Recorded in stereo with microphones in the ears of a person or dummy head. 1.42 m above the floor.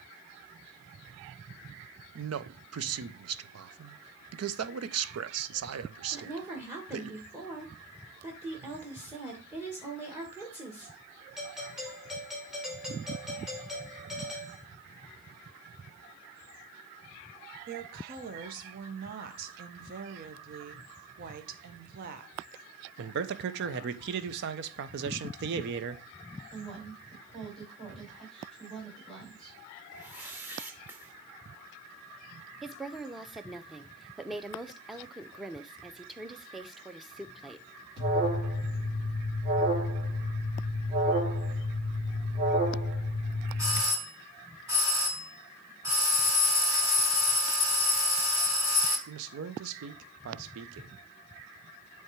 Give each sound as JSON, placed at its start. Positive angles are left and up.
{"t": 2.1, "sound": "a man speaking", "side_deg": -80, "distance_m": 0.7}
{"t": 6.1, "sound": "a woman speaking", "side_deg": -15, "distance_m": 1.7}
{"t": 11.4, "sound": "a doorbell", "side_deg": -5, "distance_m": 2.0}
{"t": 17.7, "sound": "a woman speaking", "side_deg": -55, "distance_m": 1.2}
{"t": 23.0, "sound": "a man speaking", "side_deg": -65, "distance_m": 0.9}
{"t": 26.5, "sound": "a woman speaking", "side_deg": 0, "distance_m": 4.5}
{"t": 29.9, "sound": "a whoosh", "side_deg": -10, "distance_m": 1.2}
{"t": 32.6, "sound": "a woman speaking", "side_deg": 0, "distance_m": 0.7}
{"t": 38.0, "sound": "an alarm", "side_deg": -25, "distance_m": 3.0}
{"t": 43.6, "sound": "a doorbell", "side_deg": -15, "distance_m": 6.5}
{"t": 49.1, "sound": "a man speaking", "side_deg": -80, "distance_m": 0.7}